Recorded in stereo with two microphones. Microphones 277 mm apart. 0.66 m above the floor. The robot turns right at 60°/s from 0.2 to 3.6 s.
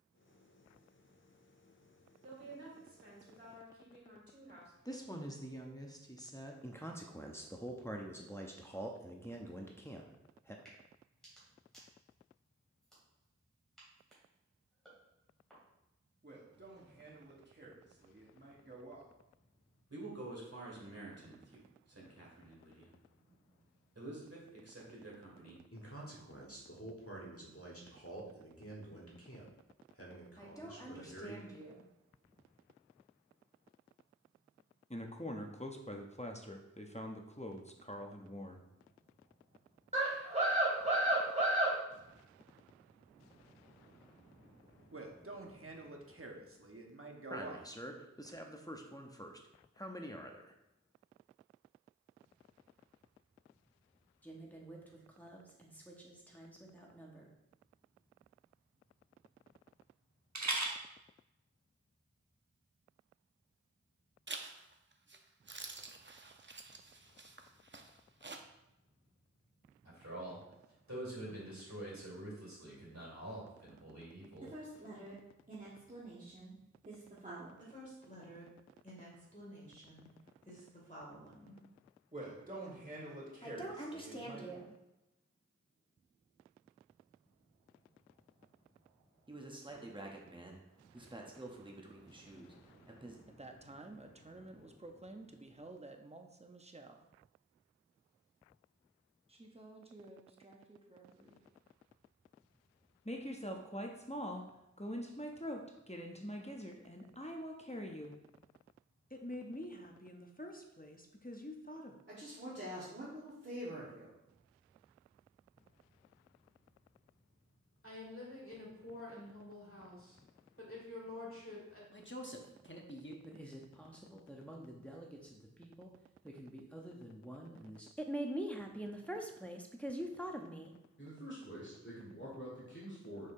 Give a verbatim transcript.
There'll be enough expense without our keeping our two houses. This one is the youngest, he said. In consequence, the whole party was obliged to halt and again go into camp. He- Well, don't handle it carelessly. It might go up. We will go as far as Meryton with you, said Catherine and Lydia. Elizabeth accepted their company. In consequence, the whole party was obliged to halt and again go into camp, having accomplished I don't understand very... you. In a corner close by the plaster, they found the clothes Carl had worn. Well, don't handle it carelessly. It might go Right, on. Sir. Let's have the first one first. How many are there? Jim had been whipped with clubs and switches times without number. After all, those who had been destroyed so ruthlessly could not all have been wholly evil. The first letter in explanation is the following. The first letter in explanation is the following. Well, don't handle it carelessly. I don't understand you. He was a slightly ragged man who spat skillfully between his shoes. At that time, a tournament was proclaimed to be held at Mont Saint-Michel. She fell into a distracted reverie. Make yourself quite small, go into my throat, get into my gizzard, and I will carry you. It made me happy in the first place because you thought of it. I just want to ask one little favor of you. I am living in a poor and humble house, but if your lordship... Uh, Why, Joseph, can it be you? But is it possible that among the delegates of the people there can be other than one in this... It made me happy in the first place because you thought of me. In the first place, they can walk about the King's Ford.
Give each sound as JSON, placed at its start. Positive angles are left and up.
{"t": 2.2, "sound": "a woman speaking", "azimuth_deg": -120, "distance_m": 2.5}
{"t": 4.8, "sound": "a woman speaking", "side_deg": 10, "distance_m": 0.8}
{"t": 6.6, "sound": "a man speaking", "side_deg": 10, "distance_m": 0.6}
{"t": 10.7, "sound": "a crack", "side_deg": 0, "distance_m": 2.5}
{"t": 16.2, "sound": "a man speaking", "side_deg": -35, "distance_m": 1.1}
{"t": 19.9, "sound": "a man speaking", "side_deg": -55, "distance_m": 2.0}
{"t": 25.7, "sound": "a man speaking", "side_deg": 50, "distance_m": 1.5}
{"t": 30.4, "sound": "a woman speaking", "side_deg": 10, "distance_m": 1.2}
{"t": 34.9, "sound": "a man speaking", "side_deg": 25, "distance_m": 0.6}
{"t": 39.9, "sound": "a scream", "side_deg": -25, "distance_m": 3.5}
{"t": 44.9, "sound": "a man speaking", "side_deg": -50, "distance_m": 0.9}
{"t": 47.3, "sound": "a man speaking", "side_deg": 10, "distance_m": 0.6}
{"t": 54.2, "sound": "a woman speaking", "side_deg": 5, "distance_m": 1.2}
{"t": 60.4, "sound": "a rattle", "side_deg": -70, "distance_m": 0.9}
{"t": 64.3, "sound": "a zipper", "side_deg": -40, "distance_m": 0.5}
{"t": 69.8, "sound": "a man speaking", "side_deg": -65, "distance_m": 3.0}
{"t": 74.4, "sound": "a woman speaking", "side_deg": -30, "distance_m": 1.3}
{"t": 77.6, "sound": "a woman speaking", "side_deg": 25, "distance_m": 2.5}
{"t": 82.1, "sound": "a man speaking", "side_deg": -25, "distance_m": 2.5}
{"t": 83.4, "sound": "a woman speaking", "side_deg": 15, "distance_m": 1.1}
{"t": 89.3, "sound": "a man speaking", "side_deg": -15, "distance_m": 0.7}
{"t": 93.3, "sound": "a man speaking", "side_deg": -20, "distance_m": 0.5}
{"t": 99.3, "sound": "a woman speaking", "side_deg": -20, "distance_m": 0.8}
{"t": 103.0, "sound": "a woman speaking", "side_deg": 20, "distance_m": 0.5}
{"t": 109.1, "sound": "a woman speaking", "side_deg": 30, "distance_m": 0.6}
{"t": 112.1, "sound": "a man speaking", "side_deg": -40, "distance_m": 1.5}
{"t": 117.8, "sound": "a woman speaking", "side_deg": 45, "distance_m": 2.0}
{"t": 121.9, "sound": "a man speaking", "side_deg": 40, "distance_m": 0.9}
{"t": 123.2, "sound": "a man speaking", "side_deg": 5, "distance_m": 0.7}
{"t": 128.0, "sound": "a woman speaking", "side_deg": 5, "distance_m": 0.6}
{"t": 131.0, "sound": "a man speaking", "side_deg": 40, "distance_m": 1.8}